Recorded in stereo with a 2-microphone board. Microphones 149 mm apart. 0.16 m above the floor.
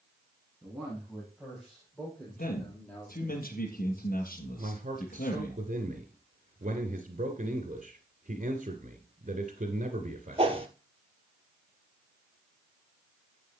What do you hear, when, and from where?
0.6 s a man speaking: 5° left (ahead or behind), 7.5 m; by 3.4 s 10° left (ahead or behind), 5 m
2.4 s a man speaking: 70° left (ahead or behind), 3.5 m
4.6 s a man speaking: 50° right (ahead or behind), 2 m
10.4 s a whoosh: 35° right (ahead or behind), 1.6 m